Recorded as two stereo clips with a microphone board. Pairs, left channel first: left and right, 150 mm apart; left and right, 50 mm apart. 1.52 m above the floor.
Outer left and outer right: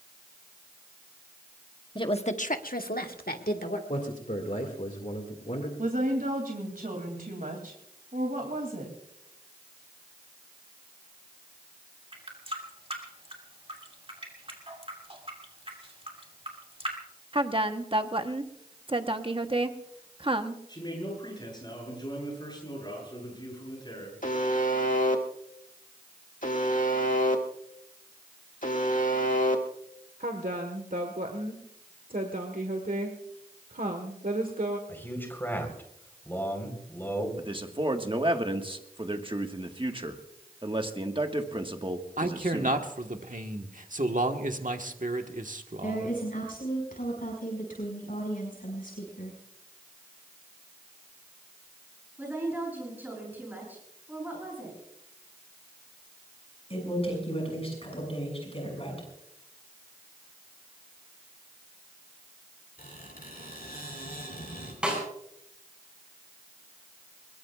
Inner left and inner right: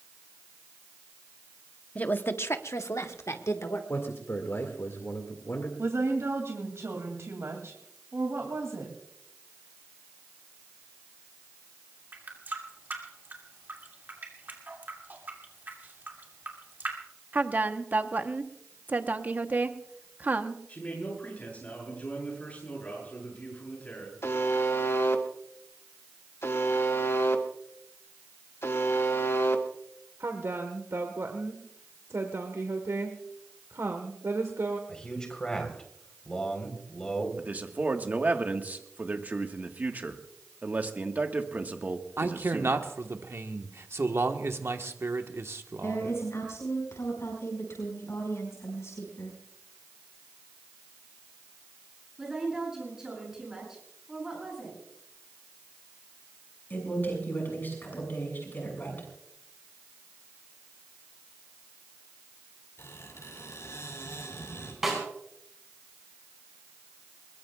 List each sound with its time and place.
1.9 s a woman speaking: 30° left (ahead or behind), 1.1 m; by 3.8 s 75° left (ahead or behind), 2 m
3.9 s a man speaking: 60° left (ahead or behind), 2 m
5.8 s a woman speaking: 70° right (ahead or behind), 2.5 m
12.1 s a running tap: 40° right (ahead or behind), 2.5 m
17.3 s a woman speaking: 35° right (ahead or behind), 1.0 m
20.7 s a man speaking: 30° left (ahead or behind), 10 m
24.2 s a buzzer: 60° left (ahead or behind), 1.7 m
30.2 s a woman speaking: 75° right (ahead or behind), 1.4 m
34.9 s a man speaking: 15° left (ahead or behind), 4 m
37.4 s a man speaking: 35° right (ahead or behind), 1.5 m
42.2 s a man speaking: 60° right (ahead or behind), 1.4 m
45.8 s a woman speaking: 70° left (ahead or behind), 5.5 m
52.2 s a woman speaking: 10° right (ahead or behind), 9 m
56.7 s a man speaking: 40° left (ahead or behind), 6.5 m
62.8 s a squeak: 80° left, 6 m
64.8 s a snare drum: 5° right (ahead or behind), 7.5 m